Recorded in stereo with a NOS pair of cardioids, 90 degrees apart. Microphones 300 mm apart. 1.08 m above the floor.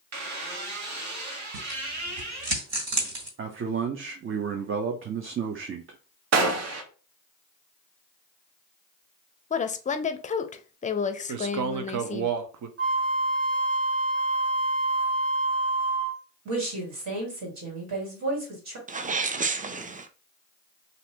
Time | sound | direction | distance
0.1 | a squeak | 60° right | 1.2 m
1.5 | tearing paper | 65° right | 2.5 m
3.4 | a man speaking | 40° right | 0.6 m
6.3 | a gunshot | 55° right | 0.9 m
9.5 | a woman speaking | 25° left | 0.5 m
11.3 | a man speaking | 70° right | 0.8 m
12.8 | a flute | 45° right | 1.0 m
16.4 | a woman speaking | 60° right | 2 m
18.9 | a sneeze | 25° right | 0.5 m